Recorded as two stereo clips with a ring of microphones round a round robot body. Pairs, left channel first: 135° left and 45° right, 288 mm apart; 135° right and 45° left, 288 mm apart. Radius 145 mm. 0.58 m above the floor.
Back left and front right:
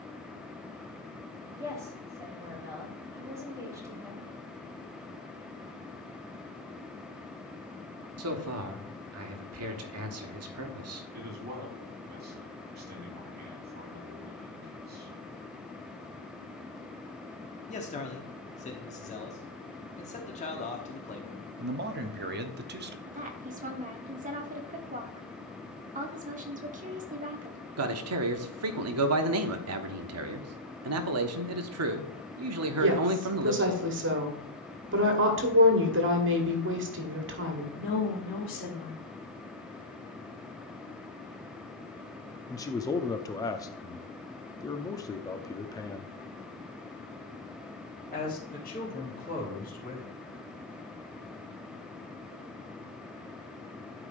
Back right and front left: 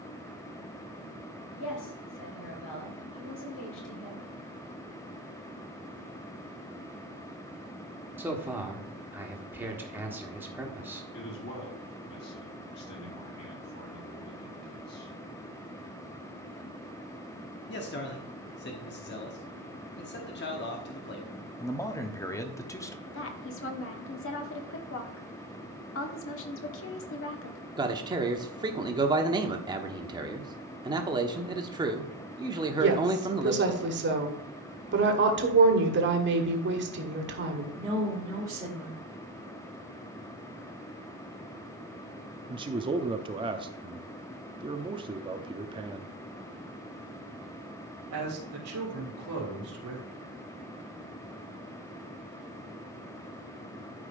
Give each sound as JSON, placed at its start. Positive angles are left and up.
{"t": 1.6, "sound": "a woman speaking", "azimuth_deg": -125, "distance_m": 3.0}
{"t": 8.2, "sound": "a man speaking", "azimuth_deg": -35, "distance_m": 1.4}
{"t": 11.1, "sound": "a man speaking", "azimuth_deg": -100, "distance_m": 3.5}
{"t": 17.7, "sound": "a man speaking", "azimuth_deg": -170, "distance_m": 1.1}
{"t": 21.6, "sound": "a man speaking", "azimuth_deg": -65, "distance_m": 0.7}
{"t": 23.1, "sound": "a woman speaking", "azimuth_deg": -105, "distance_m": 1.3}
{"t": 27.8, "sound": "a man speaking", "azimuth_deg": -30, "distance_m": 0.9}
{"t": 32.8, "sound": "a woman speaking", "azimuth_deg": 0, "distance_m": 1.5}
{"t": 37.8, "sound": "a woman speaking", "azimuth_deg": 120, "distance_m": 2.5}
{"t": 42.5, "sound": "a man speaking", "azimuth_deg": 80, "distance_m": 0.6}
{"t": 48.1, "sound": "a man speaking", "azimuth_deg": 75, "distance_m": 3.5}